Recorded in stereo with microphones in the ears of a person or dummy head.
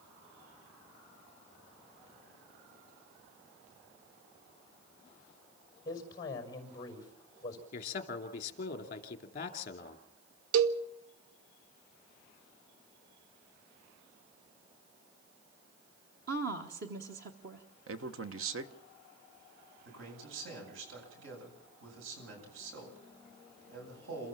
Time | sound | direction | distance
5.8 | a man speaking | 20° left (ahead or behind) | 5.5 m
7.7 | a man speaking | 50° left (ahead or behind) | 2.5 m
10.5 | a cowbell | 75° right (ahead or behind) | 1.4 m
16.3 | a woman speaking | 45° right (ahead or behind) | 1.0 m
17.9 | a man speaking | 65° right (ahead or behind) | 1.1 m
19.9 | a man speaking | 85° right | 8.5 m